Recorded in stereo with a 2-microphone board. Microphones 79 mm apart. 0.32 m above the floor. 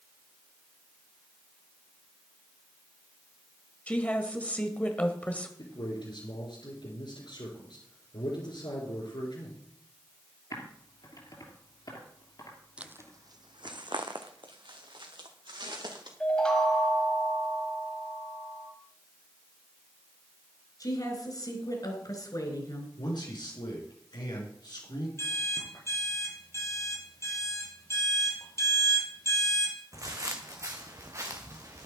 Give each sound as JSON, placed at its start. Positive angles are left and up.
{"t": 3.9, "sound": "a woman speaking", "side_deg": 15, "distance_m": 1.3}
{"t": 5.6, "sound": "a man speaking", "side_deg": 65, "distance_m": 5.0}
{"t": 10.5, "sound": "typing on a keyboard", "side_deg": 55, "distance_m": 3.0}
{"t": 12.8, "sound": "footsteps", "side_deg": -15, "distance_m": 0.7}
{"t": 16.2, "sound": "a chime", "side_deg": 10, "distance_m": 1.9}
{"t": 20.8, "sound": "a woman speaking", "side_deg": 50, "distance_m": 3.5}
{"t": 23.0, "sound": "a man speaking", "side_deg": 60, "distance_m": 4.5}
{"t": 25.2, "sound": "an alarm clock", "side_deg": 35, "distance_m": 3.5}
{"t": 29.9, "sound": "footsteps", "side_deg": -45, "distance_m": 1.6}